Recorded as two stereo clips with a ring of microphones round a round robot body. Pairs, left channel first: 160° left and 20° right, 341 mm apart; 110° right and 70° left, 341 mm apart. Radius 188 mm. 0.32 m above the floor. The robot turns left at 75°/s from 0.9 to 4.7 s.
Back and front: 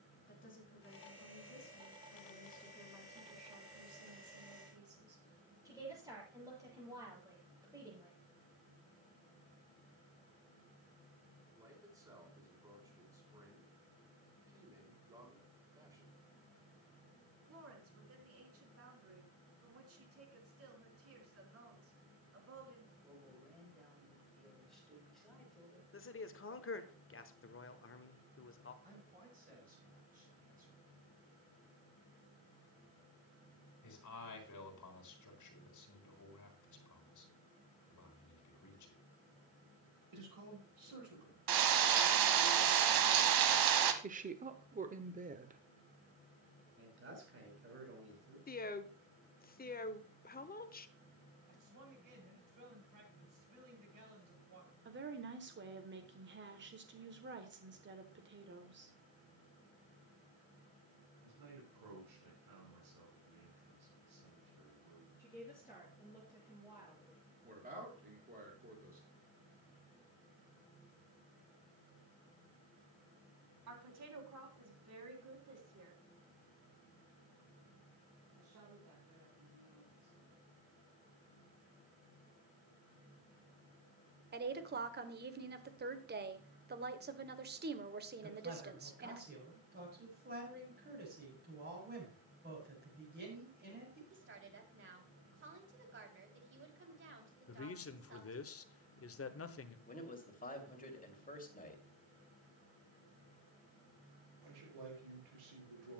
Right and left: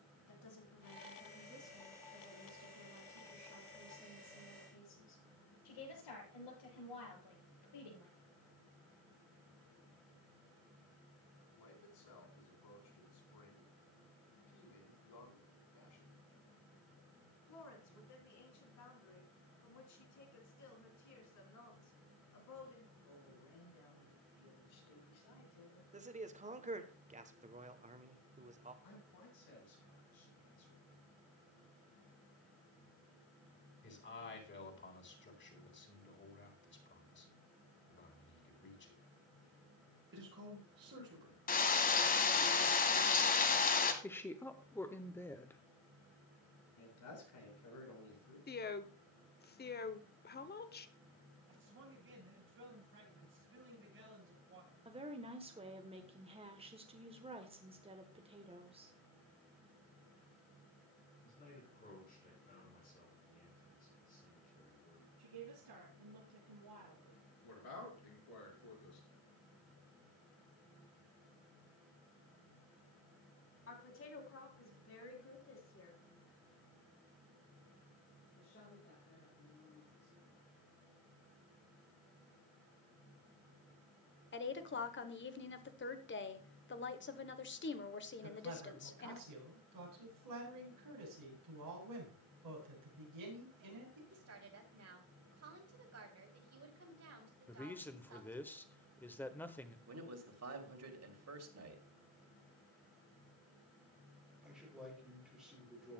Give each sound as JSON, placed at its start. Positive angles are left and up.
{"t": 0.3, "sound": "a woman speaking", "azimuth_deg": -145, "distance_m": 4.0}
{"t": 5.7, "sound": "a woman speaking", "azimuth_deg": -105, "distance_m": 8.0}
{"t": 11.6, "sound": "a man speaking", "azimuth_deg": -100, "distance_m": 4.0}
{"t": 17.5, "sound": "a woman speaking", "azimuth_deg": -70, "distance_m": 3.5}
{"t": 23.0, "sound": "a man speaking", "azimuth_deg": -115, "distance_m": 6.0}
{"t": 25.9, "sound": "a man speaking", "azimuth_deg": 125, "distance_m": 1.2}
{"t": 28.8, "sound": "a man speaking", "azimuth_deg": -90, "distance_m": 7.0}
{"t": 33.8, "sound": "a man speaking", "azimuth_deg": -170, "distance_m": 3.5}
{"t": 40.1, "sound": "a man speaking", "azimuth_deg": 10, "distance_m": 7.5}
{"t": 41.5, "sound": "frying", "azimuth_deg": -45, "distance_m": 1.2}
{"t": 44.0, "sound": "a woman speaking", "azimuth_deg": -40, "distance_m": 0.9}
{"t": 46.8, "sound": "a man speaking", "azimuth_deg": -75, "distance_m": 5.0}
{"t": 48.5, "sound": "a woman speaking", "azimuth_deg": -155, "distance_m": 1.0}
{"t": 51.5, "sound": "a man speaking", "azimuth_deg": 10, "distance_m": 8.5}
{"t": 54.9, "sound": "a woman speaking", "azimuth_deg": 5, "distance_m": 1.2}
{"t": 61.2, "sound": "a man speaking", "azimuth_deg": -50, "distance_m": 4.5}
{"t": 65.2, "sound": "a woman speaking", "azimuth_deg": 60, "distance_m": 4.0}
{"t": 67.4, "sound": "a man speaking", "azimuth_deg": -90, "distance_m": 5.0}
{"t": 73.7, "sound": "a woman speaking", "azimuth_deg": -60, "distance_m": 3.0}
{"t": 78.3, "sound": "a woman speaking", "azimuth_deg": -55, "distance_m": 4.0}
{"t": 84.3, "sound": "a woman speaking", "azimuth_deg": -70, "distance_m": 1.2}
{"t": 88.2, "sound": "a man speaking", "azimuth_deg": 40, "distance_m": 6.0}
{"t": 94.1, "sound": "a woman speaking", "azimuth_deg": 30, "distance_m": 3.0}
{"t": 97.5, "sound": "a man speaking", "azimuth_deg": 165, "distance_m": 1.0}
{"t": 99.9, "sound": "a man speaking", "azimuth_deg": 95, "distance_m": 2.5}
{"t": 104.4, "sound": "a man speaking", "azimuth_deg": -20, "distance_m": 6.0}